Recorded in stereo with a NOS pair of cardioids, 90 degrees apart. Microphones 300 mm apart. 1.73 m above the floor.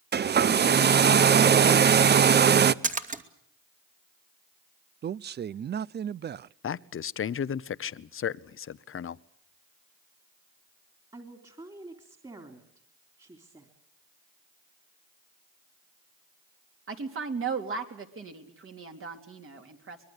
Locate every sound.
0.1 s a hair dryer: 35° right, 0.8 m
2.8 s a splash: 25° right, 2.5 m
5.0 s a man speaking: 35° right, 0.5 m
6.6 s a man speaking: 45° left, 0.9 m
11.1 s a woman speaking: 15° right, 3.5 m
16.9 s a woman speaking: 45° right, 3.5 m